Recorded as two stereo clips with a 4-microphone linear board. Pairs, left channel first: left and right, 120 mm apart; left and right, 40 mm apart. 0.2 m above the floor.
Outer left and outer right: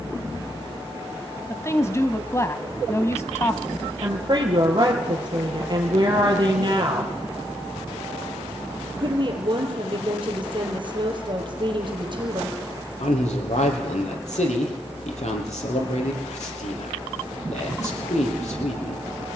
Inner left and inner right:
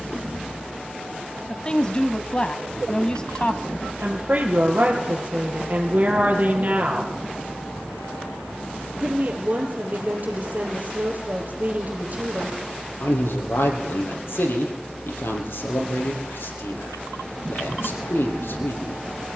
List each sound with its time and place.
1.5 s a woman speaking: 25° left (ahead or behind), 1.1 m
4.0 s a woman speaking: 40° right (ahead or behind), 5 m
9.0 s a woman speaking: 40° right (ahead or behind), 4.5 m
13.0 s a man speaking: 70° left (ahead or behind), 4.5 m